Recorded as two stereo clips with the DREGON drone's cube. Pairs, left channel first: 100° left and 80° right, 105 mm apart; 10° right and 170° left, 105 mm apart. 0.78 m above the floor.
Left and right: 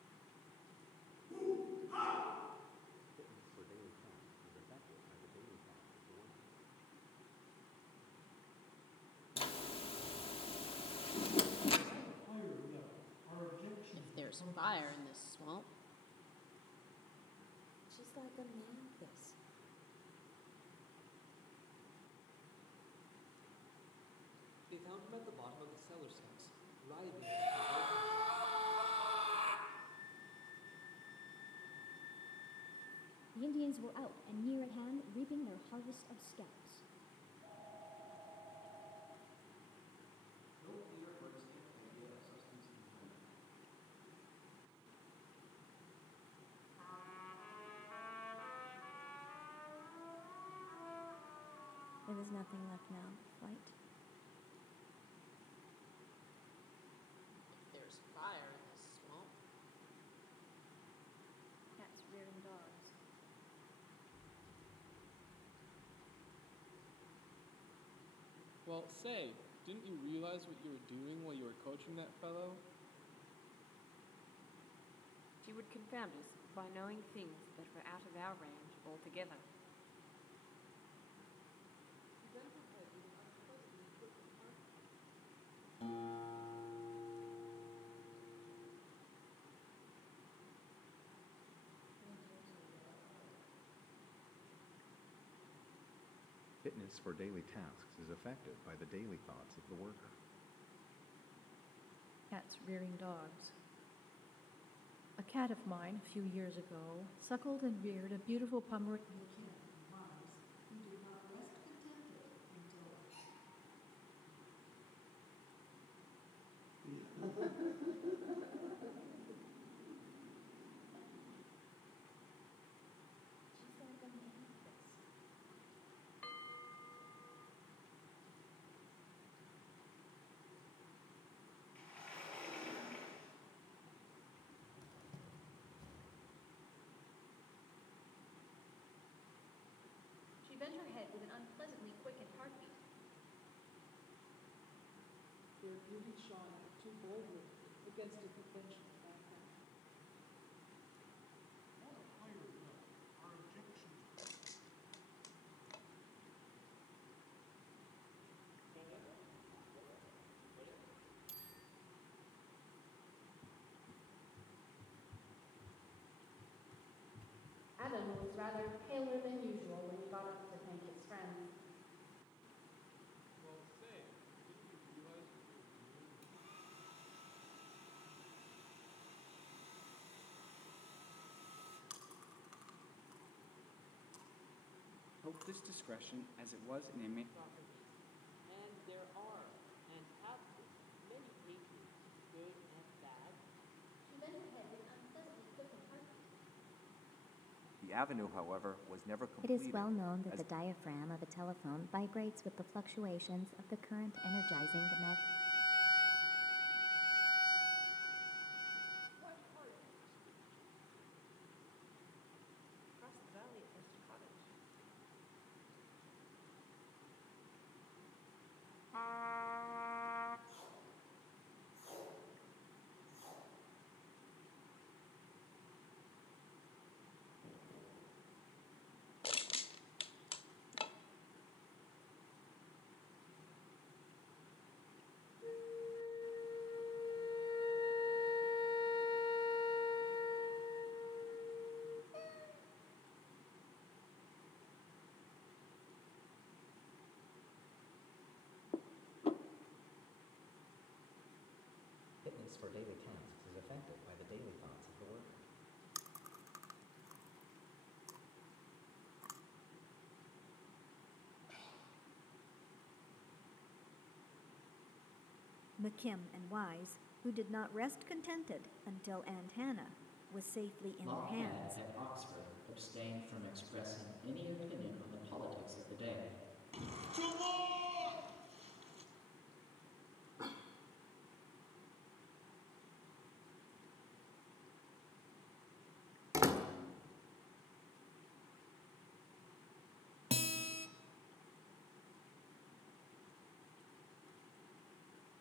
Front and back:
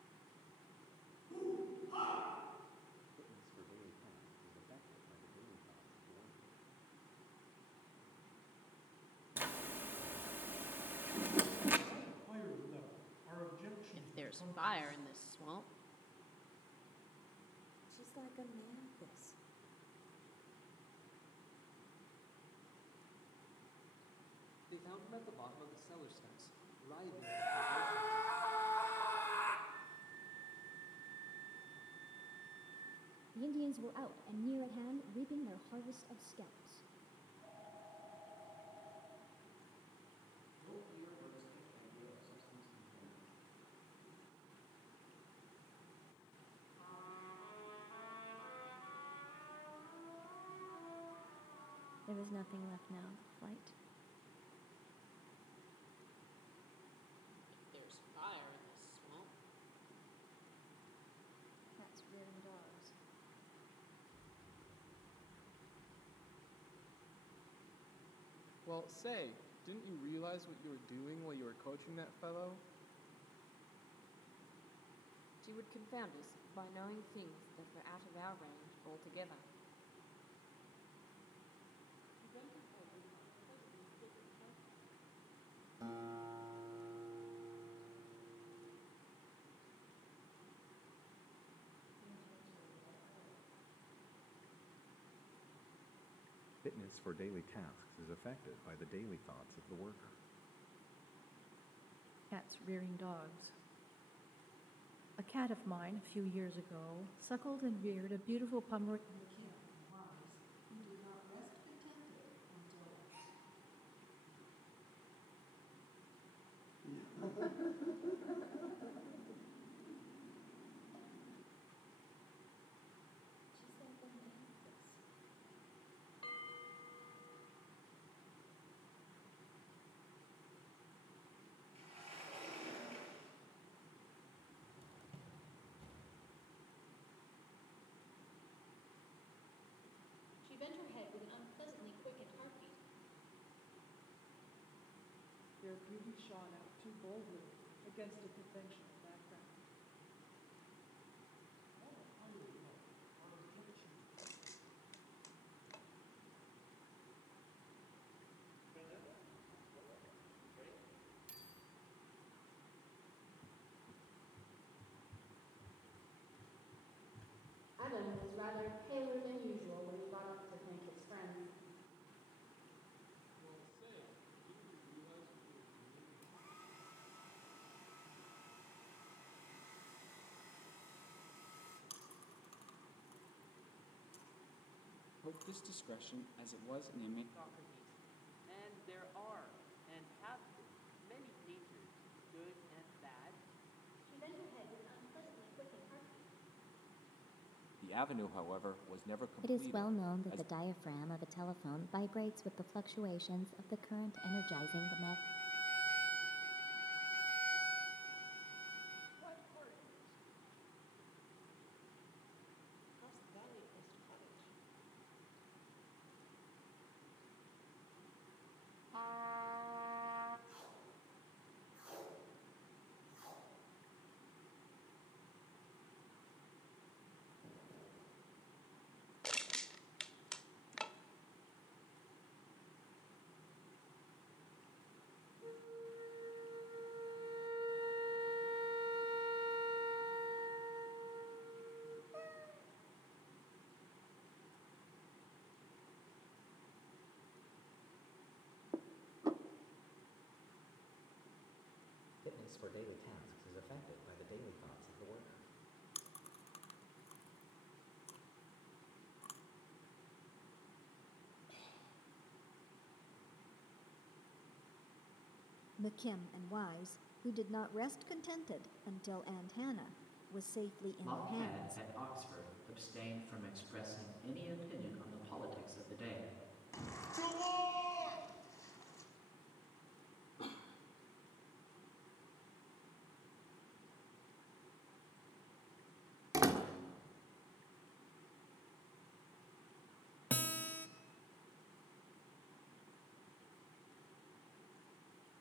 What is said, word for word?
If there's fire in this swamp. She's like a mantis. They found him at the bottom of the cellar steps, writhing in The Indians were out and near at hand, reaping their harvest of scalps. No clear or distinct idea of substance in the home. There was nothing left now but flight. If there's fire in this swamp. Cats rearing dogs. Well, say, didn't you realize what you were doing while you were coaching that fellow? She would confound us by knowing things that were out of our range altogether. Fitness for daily tasks is affected by the daily thoughts of the worker. Cats rearing dogs. A cat of mine a few years ago suckled and reared a beautiful Pomeranian cat and mice who did not rest contented until She's like a mantis. She bent her head with an unpleasantly quickened heartbeat. Their beauty shone out too boldly against a conventional background. At a higher level, our objections. Adam was rather paler than usual when he got up to thank his friends. Well, say, did you realize what you were doing? Hope this discretion, as it was in a man. And there are, and have been, many natures, good and bad. She bent her head with unpleasantly quickened heartbeat. The avenue, however, was never completed. It is well known that the diaphragm of a telephone vibrates with the fluctuations of the current energizing the mag. What part? Across the valley is cottage. Fitness for daily tasks is affected by the daily thoughts of the worker. McKim and Wise, who did not rest contented until Aunt Hannah was safely in their hands. Hannah at Oxford abstained from expressing any opinion on the politics of the day.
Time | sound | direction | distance
1.3 | a shout | 30° left | 6.5 m
3.2 | a man speaking | 145° right | 2 m
9.4 | a zipper | 100° left | 1.7 m
11.9 | a man speaking | 85° left | 4 m
14.0 | a woman speaking | 65° left | 0.9 m
17.9 | a woman speaking | 50° left | 1.9 m
24.7 | a man speaking | 60° right | 2.5 m
27.2 | a scream | 80° right | 3 m
29.7 | a flute | 170° right | 5 m
33.4 | a woman speaking | 130° left | 0.9 m
37.2 | a phone ringing | 95° right | 6.5 m
40.6 | a man speaking | 140° left | 8 m
46.8 | a trumpet | 25° left | 8 m
52.1 | a woman speaking | 115° left | 0.6 m
57.5 | a woman speaking | 150° left | 2.5 m
61.8 | a woman speaking | 30° left | 2.0 m
64.1 | an explosion | 5° left | 5 m
68.7 | a man speaking | 65° right | 0.8 m
75.4 | a woman speaking | 30° left | 1.3 m
82.2 | a woman speaking | 35° right | 2 m
85.8 | a guitar | 115° left | 5 m
92.0 | a man speaking | 175° left | 7 m
96.6 | a man speaking | 25° right | 0.7 m
102.3 | a woman speaking | 135° right | 1.0 m
109.1 | a woman speaking | 135° left | 6 m
113.1 | a gasp | 100° left | 6 m
116.8 | laughter | 65° right | 1.4 m
123.5 | a woman speaking | 20° left | 4 m
126.2 | a bell | 25° left | 3 m
131.8 | a sliding door | straight behind | 8 m
134.4 | a cupboard door | 150° left | 6 m
140.4 | a woman speaking | 5° right | 3 m
145.6 | a woman speaking | 90° right | 2 m
151.8 | a man speaking | 165° right | 5 m
154.2 | crushing | 45° left | 0.9 m
158.8 | a bicycle bell | 110° right | 9.5 m
163.4 | a cupboard door | 90° right | 1.9 m
167.8 | a woman speaking | 150° right | 4 m
173.4 | a man speaking | 155° right | 3 m
176.2 | a hair dryer | 85° right | 6.5 m
181.9 | chewing | 5° left | 4.5 m
185.2 | a man speaking | 10° right | 1.4 m
187.3 | a man speaking | 95° right | 2.5 m
194.1 | a woman speaking | 60° left | 3 m
197.8 | a man speaking | 25° right | 1.0 m
199.4 | a woman speaking | 30° right | 0.7 m
204.2 | a violin | 60° left | 1.5 m
209.2 | a man speaking | 50° right | 2.5 m
213.0 | a woman speaking | 5° right | 3.5 m
218.9 | a trumpet | 160° left | 0.9 m
220.5 | tape being pulled | 90° left | 7.5 m
227.3 | crumpling | 95° left | 7 m
229.2 | crushing | 70° left | 0.7 m
235.4 | a flute | 135° left | 1.7 m
242.1 | a cat meowing | 105° left | 1.6 m
248.7 | dishes clattering | 115° left | 0.8 m
252.2 | a man speaking | 55° right | 2.5 m
255.9 | chewing | 20° right | 0.8 m
261.5 | breathing | 20° left | 4 m
265.8 | a woman speaking | 15° right | 0.9 m
271.0 | a man speaking | 110° right | 9.5 m
276.7 | a shout | 75° right | 5.5 m
280.4 | a cough | 20° right | 2 m
286.3 | a door slam | 135° right | 1.8 m
290.3 | a guitar | 85° right | 1.5 m